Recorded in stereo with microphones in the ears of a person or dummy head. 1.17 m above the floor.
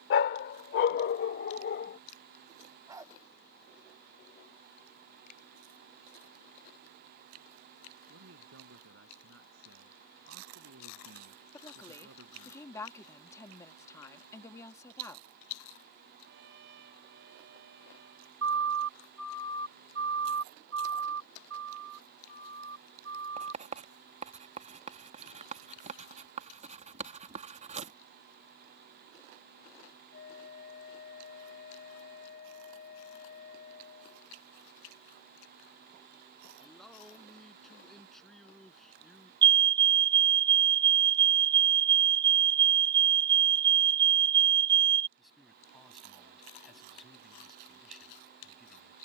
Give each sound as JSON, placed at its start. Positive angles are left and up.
{"t": 0.1, "sound": "a dog barking", "side_deg": 65}
{"t": 2.9, "sound": "a dog barking", "side_deg": -20}
{"t": 5.3, "sound": "a finger snap", "side_deg": 55}
{"t": 8.1, "sound": "a man speaking", "side_deg": -85}
{"t": 11.5, "sound": "a woman speaking", "side_deg": 15}
{"t": 16.2, "sound": "a trumpet", "side_deg": -70}
{"t": 18.4, "sound": "a siren", "side_deg": -80}
{"t": 23.4, "sound": "writing", "side_deg": -35}
{"t": 30.1, "sound": "a flute", "side_deg": 55}
{"t": 36.6, "sound": "a man speaking", "side_deg": 0}
{"t": 39.4, "sound": "a fire alarm", "side_deg": -25}
{"t": 45.2, "sound": "a man speaking", "side_deg": 0}